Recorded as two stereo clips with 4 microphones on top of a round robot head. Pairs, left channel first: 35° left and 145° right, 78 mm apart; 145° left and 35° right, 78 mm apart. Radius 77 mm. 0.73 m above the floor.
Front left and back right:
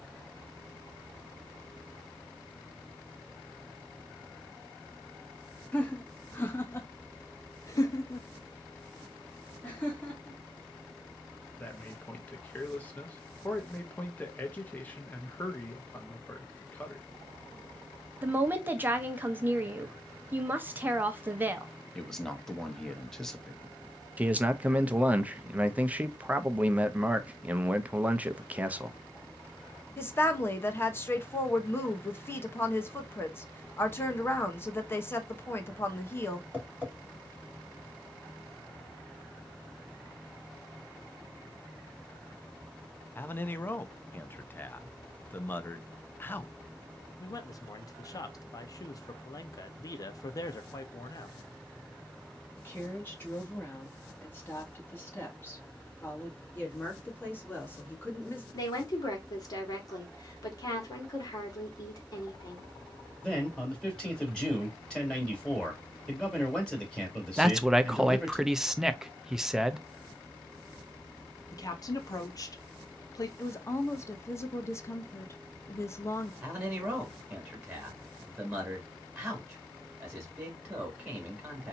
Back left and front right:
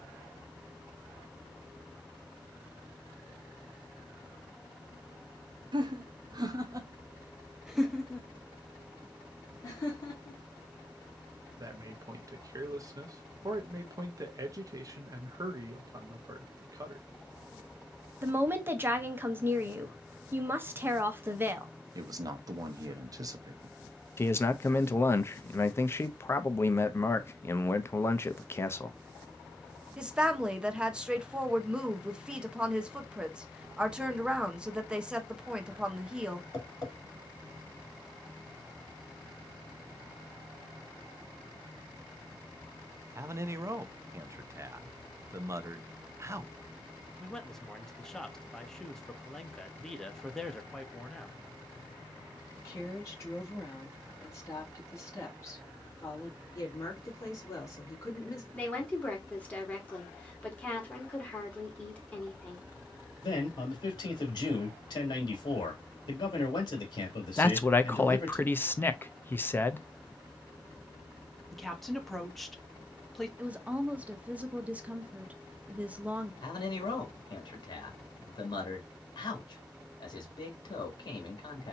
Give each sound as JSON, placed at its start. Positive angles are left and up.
{"t": 5.7, "sound": "laughter", "azimuth_deg": -35, "distance_m": 1.2}
{"t": 11.6, "sound": "a man speaking", "azimuth_deg": -25, "distance_m": 0.9}
{"t": 18.2, "sound": "a woman speaking", "azimuth_deg": -90, "distance_m": 1.0}
{"t": 21.9, "sound": "a man speaking", "azimuth_deg": -45, "distance_m": 1.0}
{"t": 24.2, "sound": "a man speaking", "azimuth_deg": 160, "distance_m": 0.6}
{"t": 30.0, "sound": "a woman speaking", "azimuth_deg": 30, "distance_m": 1.0}
{"t": 36.5, "sound": "tapping", "azimuth_deg": 100, "distance_m": 2.5}
{"t": 43.1, "sound": "a man speaking", "azimuth_deg": -10, "distance_m": 0.6}
{"t": 47.2, "sound": "a man speaking", "azimuth_deg": 60, "distance_m": 0.9}
{"t": 52.6, "sound": "a woman speaking", "azimuth_deg": 95, "distance_m": 2.0}
{"t": 56.5, "sound": "a woman speaking", "azimuth_deg": 100, "distance_m": 2.5}
{"t": 58.5, "sound": "a woman speaking", "azimuth_deg": 75, "distance_m": 1.8}
{"t": 63.2, "sound": "a man speaking", "azimuth_deg": 115, "distance_m": 2.5}
{"t": 67.4, "sound": "a man speaking", "azimuth_deg": 140, "distance_m": 0.6}
{"t": 71.5, "sound": "a woman speaking", "azimuth_deg": 55, "distance_m": 1.1}
{"t": 73.4, "sound": "a woman speaking", "azimuth_deg": 20, "distance_m": 0.7}
{"t": 76.4, "sound": "a man speaking", "azimuth_deg": 135, "distance_m": 1.7}